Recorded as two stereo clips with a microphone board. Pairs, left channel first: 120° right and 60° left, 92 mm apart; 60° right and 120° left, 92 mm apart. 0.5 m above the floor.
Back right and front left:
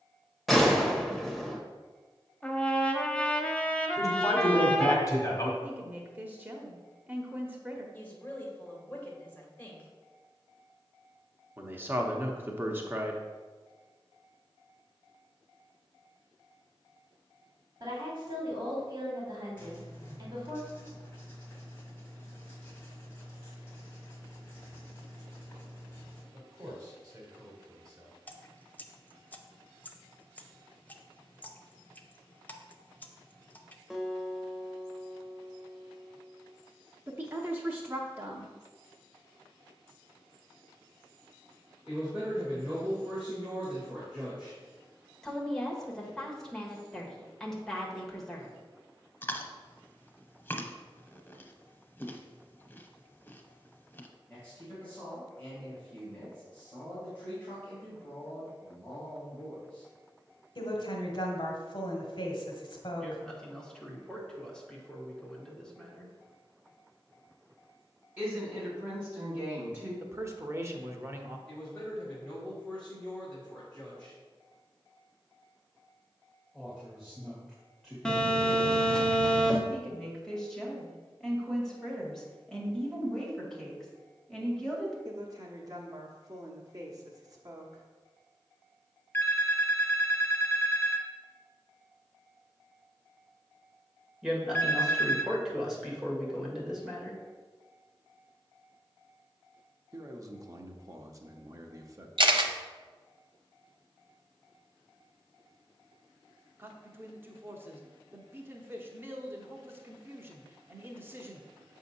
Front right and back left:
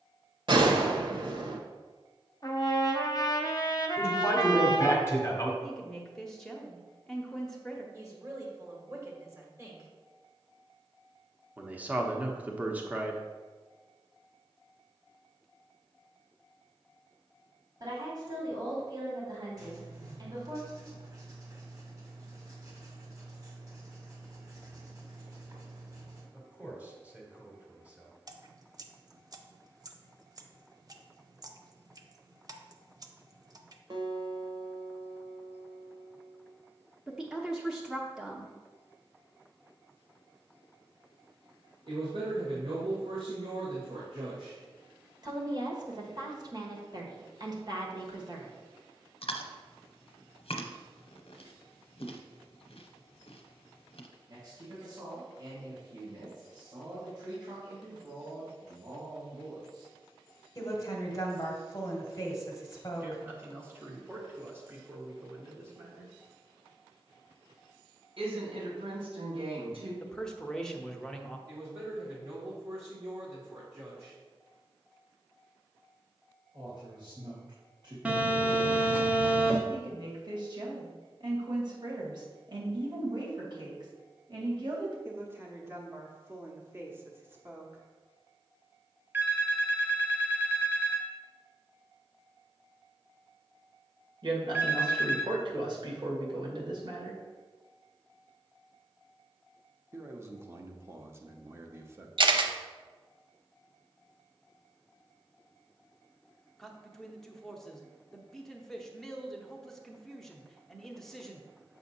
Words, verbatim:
If you find your way back to the oh, He could make fish jelly and quince fritters. He's really full of wickedness, I think. When they saw the Nook, the birds cried, But I had still the old feeling of the hunted, and before Of course, said Cove to himself. But the others were struck dumb. It was better to have been noble for a signor than for a judge. Tholomyès was a fast man of thirty, and badly preserved. Execute the saw, and in a few minutes, saw the tree trunk into broad, long boards. He looked Henry Dunbar full in the face as he spoke. You have nothing else to report to us before we go into this matter? Isn't it a Princeton game, too? The perspiration was running off. It was better to have been noble for a signor than for a judge. Author's note to... He could make fish jelly and quince fritters and even wafer cakes, and he gilded... He looked Henry Dunbar full in the face as he spoke. You have nothing else to report to us before we go into this matter? Here I was inclined to pause and admire the effect. Caught between the two forces, the beaten fish milled in hopeless confusion and indecision.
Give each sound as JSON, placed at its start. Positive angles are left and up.
{"t": 0.5, "sound": "a gunshot", "azimuth_deg": 150, "distance_m": 0.9}
{"t": 2.4, "sound": "a trumpet", "azimuth_deg": -50, "distance_m": 0.8}
{"t": 4.0, "sound": "a man speaking", "azimuth_deg": -105, "distance_m": 1.6}
{"t": 5.6, "sound": "a woman speaking", "azimuth_deg": 20, "distance_m": 1.0}
{"t": 7.9, "sound": "a woman speaking", "azimuth_deg": 170, "distance_m": 1.9}
{"t": 11.6, "sound": "a man speaking", "azimuth_deg": 75, "distance_m": 0.7}
{"t": 17.8, "sound": "a woman speaking", "azimuth_deg": 95, "distance_m": 1.9}
{"t": 19.6, "sound": "writing", "azimuth_deg": 175, "distance_m": 1.7}
{"t": 26.3, "sound": "a man speaking", "azimuth_deg": 55, "distance_m": 1.6}
{"t": 28.3, "sound": "dripping", "azimuth_deg": 170, "distance_m": 0.6}
{"t": 33.9, "sound": "a guitar", "azimuth_deg": 150, "distance_m": 0.9}
{"t": 37.1, "sound": "a woman speaking", "azimuth_deg": 45, "distance_m": 0.7}
{"t": 41.9, "sound": "a man speaking", "azimuth_deg": 140, "distance_m": 1.6}
{"t": 45.2, "sound": "a woman speaking", "azimuth_deg": 155, "distance_m": 1.4}
{"t": 49.2, "sound": "chewing", "azimuth_deg": -55, "distance_m": 0.6}
{"t": 54.3, "sound": "a man speaking", "azimuth_deg": 165, "distance_m": 2.0}
{"t": 60.5, "sound": "a woman speaking", "azimuth_deg": -110, "distance_m": 1.4}
{"t": 63.0, "sound": "a man speaking", "azimuth_deg": 165, "distance_m": 1.4}
{"t": 68.2, "sound": "a woman speaking", "azimuth_deg": 135, "distance_m": 3.0}
{"t": 70.0, "sound": "a man speaking", "azimuth_deg": 20, "distance_m": 0.8}
{"t": 71.5, "sound": "a man speaking", "azimuth_deg": 165, "distance_m": 1.8}
{"t": 76.5, "sound": "a man speaking", "azimuth_deg": 145, "distance_m": 2.0}
{"t": 78.0, "sound": "a phone buzzing", "azimuth_deg": 170, "distance_m": 0.9}
{"t": 79.7, "sound": "a woman speaking", "azimuth_deg": 155, "distance_m": 2.0}
{"t": 85.0, "sound": "a woman speaking", "azimuth_deg": 70, "distance_m": 1.2}
{"t": 89.1, "sound": "a phone ringing", "azimuth_deg": 180, "distance_m": 0.7}
{"t": 94.2, "sound": "a man speaking", "azimuth_deg": 145, "distance_m": 1.9}
{"t": 99.9, "sound": "a man speaking", "azimuth_deg": 80, "distance_m": 0.8}
{"t": 102.2, "sound": "a camera shutter", "azimuth_deg": 90, "distance_m": 0.6}
{"t": 106.6, "sound": "a man speaking", "azimuth_deg": 20, "distance_m": 0.8}